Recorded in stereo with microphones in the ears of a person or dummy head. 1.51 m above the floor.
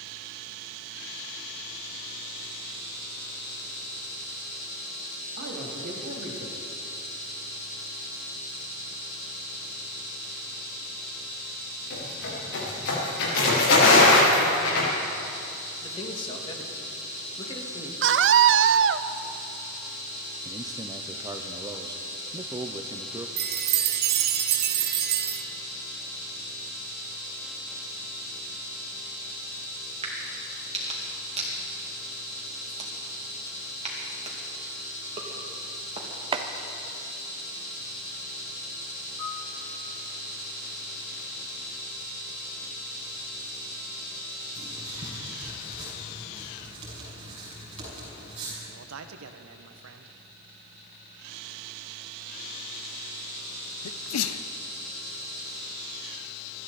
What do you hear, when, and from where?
5.4 s a man speaking: 70° right (ahead or behind), 2.5 m
11.9 s footsteps: 65° left (ahead or behind), 7 m; by 14.9 s 70° left (ahead or behind), 8.5 m
15.8 s a man speaking: 30° left (ahead or behind), 2 m
18.0 s a scream: 60° right (ahead or behind), 0.5 m
20.4 s a man speaking: 20° right (ahead or behind), 0.8 m
23.4 s a chime: 50° right (ahead or behind), 0.9 m
30.0 s a crack: 30° right (ahead or behind), 2.5 m
36.3 s chopping: 25° right (ahead or behind), 0.8 m
39.2 s a piano: 80° left, 3 m
44.5 s writing: 30° right (ahead or behind), 7 m
48.6 s a man speaking: 75° right (ahead or behind), 1.0 m
53.8 s a sneeze: 80° left, 0.5 m